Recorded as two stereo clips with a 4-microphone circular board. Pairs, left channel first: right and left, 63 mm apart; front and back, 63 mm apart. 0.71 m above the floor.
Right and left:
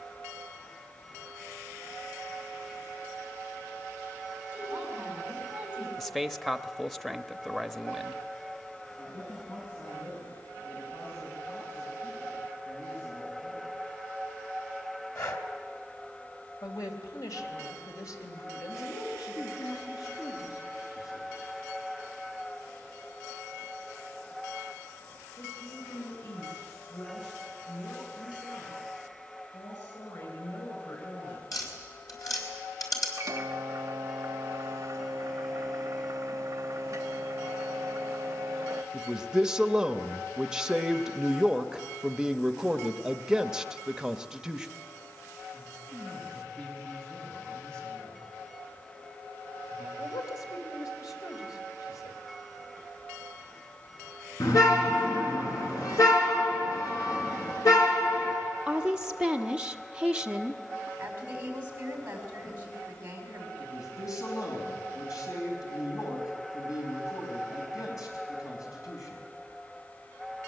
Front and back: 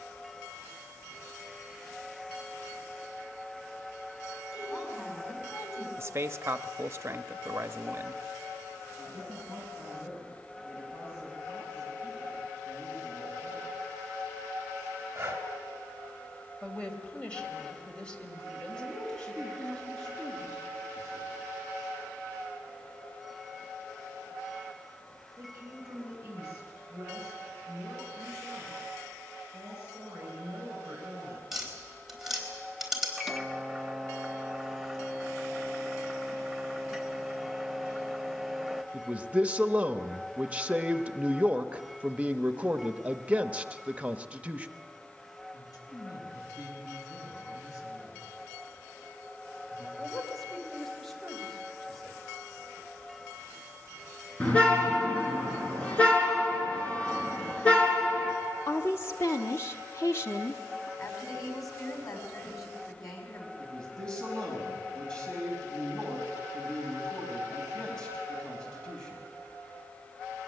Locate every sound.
4.5 s a woman speaking: 25° left, 5 m
6.0 s a man speaking: 175° right, 0.7 m
9.0 s a man speaking: 50° right, 7.5 m
15.2 s breathing: 125° right, 2 m
16.6 s a woman speaking: 70° right, 3 m
18.7 s a man speaking: 75° right, 9 m
25.4 s a woman speaking: 115° right, 7 m
31.5 s tapping: 95° right, 4 m
33.2 s a microwave: 95° left, 0.7 m
38.9 s a man speaking: 150° left, 0.7 m
45.5 s a man speaking: 15° right, 6 m
50.0 s a man speaking: 85° right, 3 m
54.4 s a car horn: 70° right, 4 m
58.7 s a woman speaking: 20° left, 1.1 m
61.0 s a woman speaking: 30° left, 5.5 m
63.6 s a man speaking: 75° right, 4.5 m